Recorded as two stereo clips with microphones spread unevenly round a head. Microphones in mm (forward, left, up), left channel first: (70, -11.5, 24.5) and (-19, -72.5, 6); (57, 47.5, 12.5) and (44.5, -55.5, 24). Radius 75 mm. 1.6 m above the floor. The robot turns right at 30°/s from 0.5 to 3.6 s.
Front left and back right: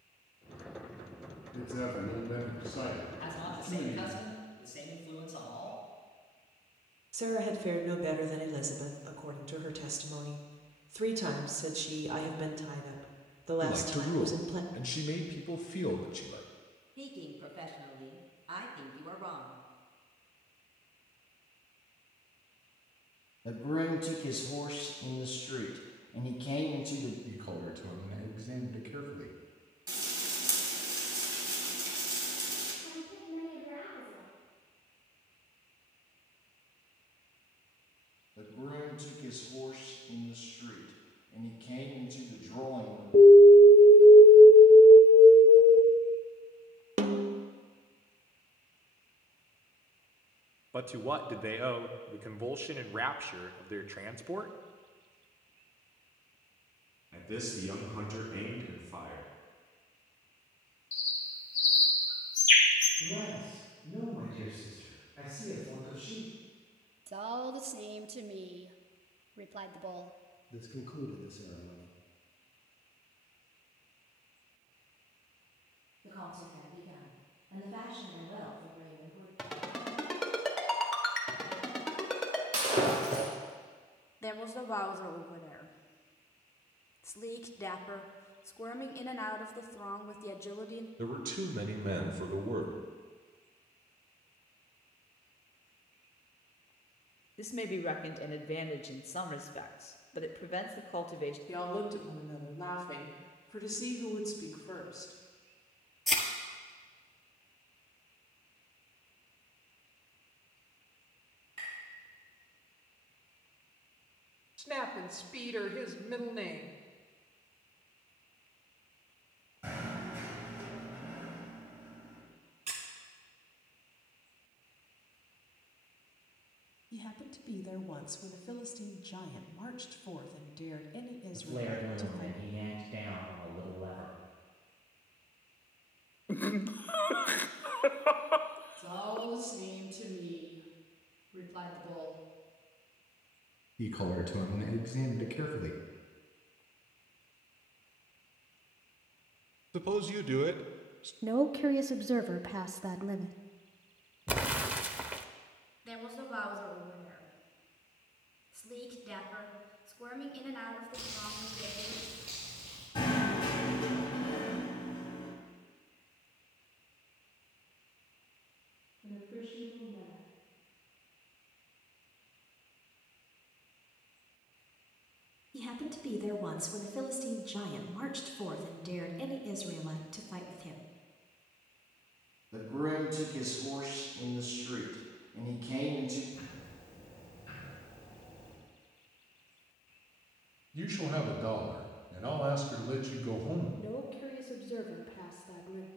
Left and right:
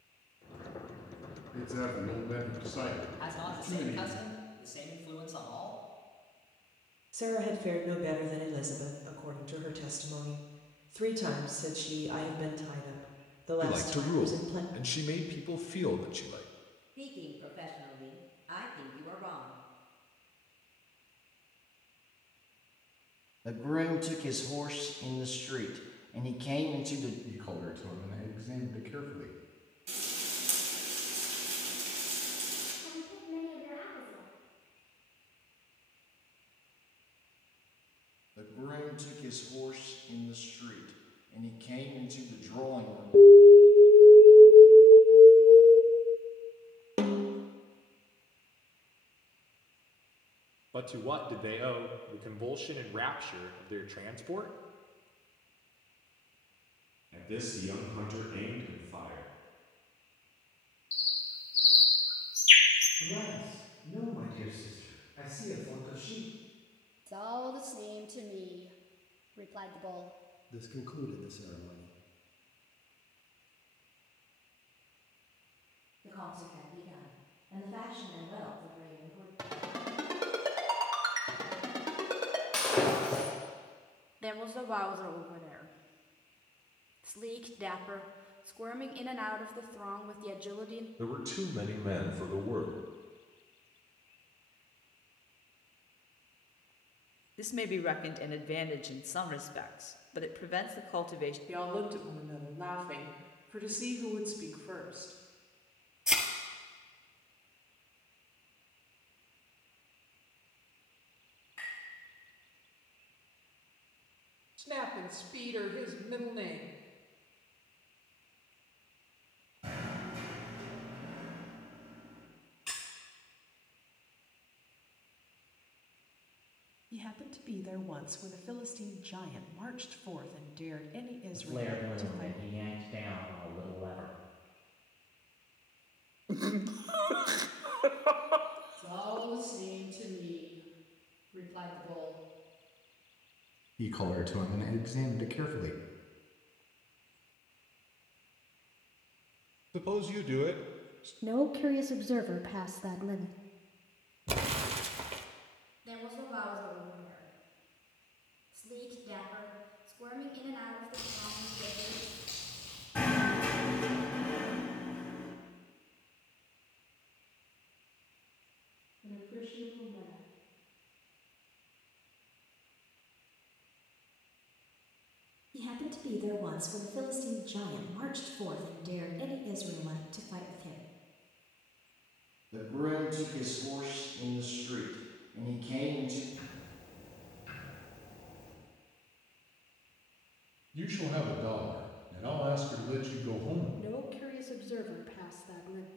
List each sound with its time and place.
1.5 s a man speaking: 25° left, 2.5 m; by 4.2 s 90° left, 2.5 m
3.2 s a man speaking: 40° left, 3.5 m; by 5.8 s 55° left, 3.5 m
7.1 s a woman speaking: 125° right, 1.5 m
13.6 s a man speaking: 75° left, 1.1 m
17.0 s a woman speaking: 120° right, 2 m
23.4 s a man speaking: straight ahead, 1.2 m
27.2 s a man speaking: 170° right, 1.9 m
29.9 s frying: 95° right, 3.5 m
32.8 s a woman speaking: 95° left, 5 m
38.4 s a man speaking: 90° left, 1.9 m
43.1 s an alarm: 65° left, 2 m
47.0 s a snare drum: 130° right, 0.7 m
50.7 s a man speaking: 75° right, 0.8 m
57.1 s a man speaking: 90° right, 3.5 m
60.9 s a bird: 65° left, 1.5 m
63.0 s a man speaking: 120° left, 6 m
67.1 s a woman speaking: 135° right, 0.6 m
70.5 s a man speaking: 85° left, 2 m
76.0 s a woman speaking: 150° right, 3 m
79.4 s a ringtone: 50° right, 1.9 m
82.5 s breaking glass: 170° left, 2.5 m
84.2 s a woman speaking: 25° right, 0.9 m
91.0 s a man speaking: 165° right, 1.6 m
97.4 s a woman speaking: 80° left, 0.6 m
101.5 s a woman speaking: 20° right, 2.5 m
106.1 s a thud: 35° right, 1.7 m
111.6 s tapping: 160° left, 3.5 m
114.6 s a woman speaking: 65° right, 1.7 m
119.6 s knocking: 75° right, 2 m
122.7 s a squeak: 175° left, 1.2 m
126.9 s a woman speaking: 15° right, 1.3 m
131.3 s a man speaking: 170° right, 1.6 m
136.3 s laughter: 40° right, 0.6 m
138.8 s a woman speaking: 125° right, 4 m
143.8 s a man speaking: 70° left, 1.5 m
149.7 s a man speaking: 140° right, 0.7 m
151.2 s a woman speaking: 90° right, 0.5 m
154.3 s an explosion: 70° right, 0.8 m
155.8 s a woman speaking: 55° right, 5 m
160.9 s crumpling: 135° left, 4 m
162.9 s knocking: 10° left, 1.5 m
169.0 s a woman speaking: 125° left, 3 m
175.5 s a woman speaking: 60° right, 3 m
182.5 s a man speaking: 85° right, 3 m
186.3 s ticking: 100° left, 4 m
190.7 s a man speaking: 90° right, 2 m
193.8 s a woman speaking: 80° left, 1.4 m